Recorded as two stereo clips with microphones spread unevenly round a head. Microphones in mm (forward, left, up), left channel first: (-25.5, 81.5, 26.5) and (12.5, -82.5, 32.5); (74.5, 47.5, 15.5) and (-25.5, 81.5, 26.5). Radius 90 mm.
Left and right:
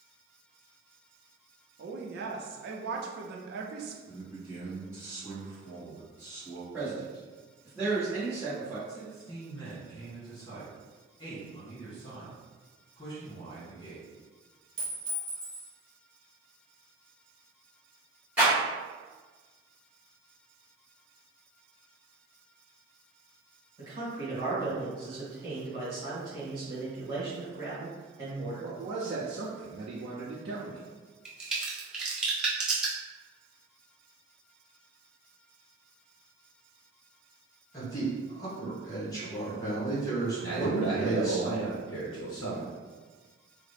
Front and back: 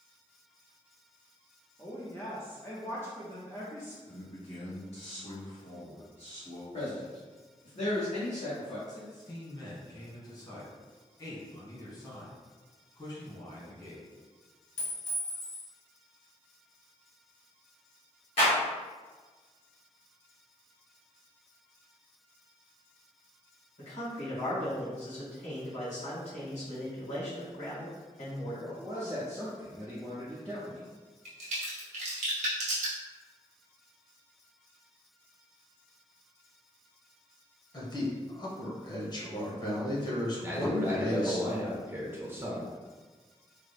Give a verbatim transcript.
Oh yes, I watch for them every... And it began to swing forward slowly. President, if there is any sacrifice... Sixteen men came into sight, eight on either side, pushing wide the gate. The concrete of our buildings is obtained by the simultaneous manipulation of gravel and mortar. Well, was that something that he wanted to tell me? At the upper edge of our valley, there is... And I will not appear till summer.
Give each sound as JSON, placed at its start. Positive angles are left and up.
{"t": 1.8, "sound": "a woman speaking", "azimuth_deg": -100, "distance_m": 0.6}
{"t": 4.1, "sound": "a man speaking", "azimuth_deg": 0, "distance_m": 1.9}
{"t": 6.7, "sound": "a man speaking", "azimuth_deg": 5, "distance_m": 1.1}
{"t": 8.9, "sound": "a man speaking", "azimuth_deg": 35, "distance_m": 1.5}
{"t": 14.8, "sound": "a clink", "azimuth_deg": -20, "distance_m": 1.9}
{"t": 18.4, "sound": "a clap", "azimuth_deg": 5, "distance_m": 1.8}
{"t": 23.8, "sound": "a man speaking", "azimuth_deg": -10, "distance_m": 1.8}
{"t": 28.6, "sound": "a man speaking", "azimuth_deg": -115, "distance_m": 0.5}
{"t": 31.2, "sound": "a crack", "azimuth_deg": -160, "distance_m": 0.6}
{"t": 37.7, "sound": "a man speaking", "azimuth_deg": 30, "distance_m": 1.3}
{"t": 40.4, "sound": "a man speaking", "azimuth_deg": 95, "distance_m": 0.7}